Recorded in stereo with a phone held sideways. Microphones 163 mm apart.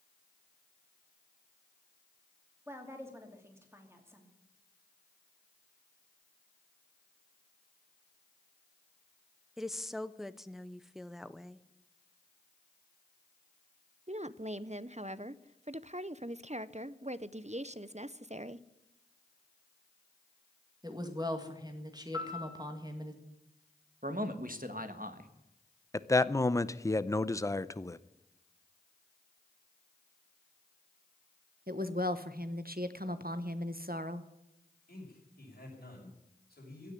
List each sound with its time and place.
2.7 s a woman speaking: 15° right (ahead or behind), 2.5 m
9.6 s a woman speaking: centre (ahead or behind), 0.7 m
14.1 s a woman speaking: 45° right (ahead or behind), 0.6 m
20.8 s a woman speaking: 25° right (ahead or behind), 2 m
22.1 s a piano: 25° right (ahead or behind), 3 m
24.0 s a man speaking: 60° right (ahead or behind), 1.4 m
25.9 s a man speaking: 20° left (ahead or behind), 0.6 m
31.7 s a woman speaking: 65° right (ahead or behind), 1.1 m
34.9 s a man speaking: 65° left (ahead or behind), 6.5 m